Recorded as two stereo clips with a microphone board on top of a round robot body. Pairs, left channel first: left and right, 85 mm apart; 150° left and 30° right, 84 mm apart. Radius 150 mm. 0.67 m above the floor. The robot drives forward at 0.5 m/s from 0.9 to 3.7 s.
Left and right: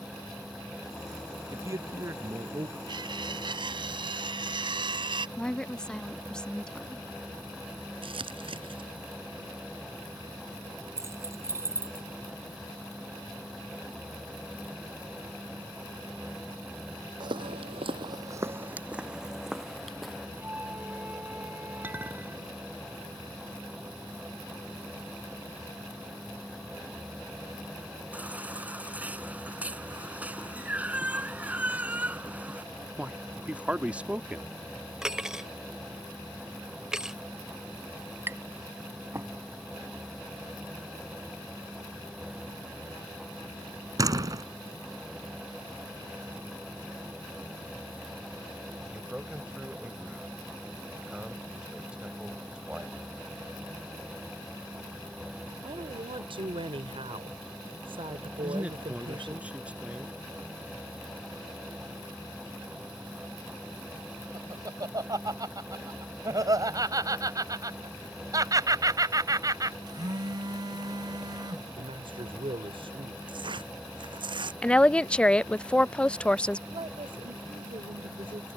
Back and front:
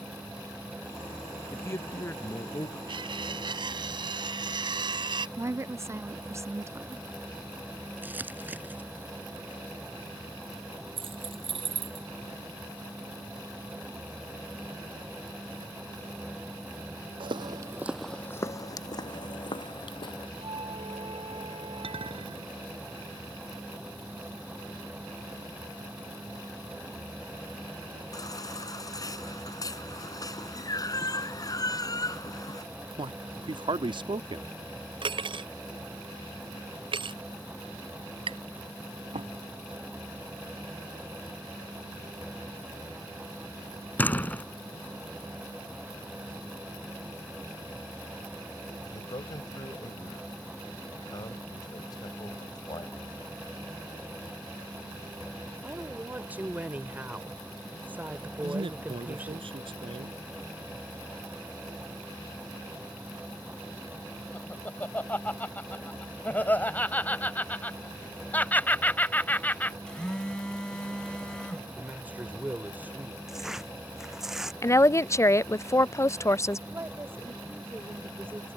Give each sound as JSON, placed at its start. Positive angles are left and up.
{"t": 1.5, "sound": "a man speaking", "azimuth_deg": -145}
{"t": 2.9, "sound": "cutlery clinking", "azimuth_deg": -60}
{"t": 5.4, "sound": "a woman speaking", "azimuth_deg": 10}
{"t": 8.0, "sound": "crumpling", "azimuth_deg": -100}
{"t": 11.0, "sound": "keys jangling", "azimuth_deg": -30}
{"t": 17.2, "sound": "footsteps", "azimuth_deg": -55}
{"t": 20.4, "sound": "a flute", "azimuth_deg": -20}
{"t": 21.8, "sound": "a clink", "azimuth_deg": -25}
{"t": 28.1, "sound": "a baby crying", "azimuth_deg": -165}
{"t": 33.0, "sound": "a man speaking", "azimuth_deg": -15}
{"t": 35.0, "sound": "cutlery clinking", "azimuth_deg": -10}
{"t": 38.3, "sound": "tapping", "azimuth_deg": -25}
{"t": 44.0, "sound": "a door slam", "azimuth_deg": -140}
{"t": 48.9, "sound": "a man speaking", "azimuth_deg": -170}
{"t": 55.6, "sound": "a woman speaking", "azimuth_deg": -100}
{"t": 58.4, "sound": "a man speaking", "azimuth_deg": -15}
{"t": 64.3, "sound": "laughter", "azimuth_deg": -140}
{"t": 69.9, "sound": "a phone buzzing", "azimuth_deg": -130}
{"t": 71.8, "sound": "a man speaking", "azimuth_deg": -100}
{"t": 73.3, "sound": "tearing paper", "azimuth_deg": -115}
{"t": 74.6, "sound": "a woman speaking", "azimuth_deg": 155}
{"t": 76.7, "sound": "a woman speaking", "azimuth_deg": -95}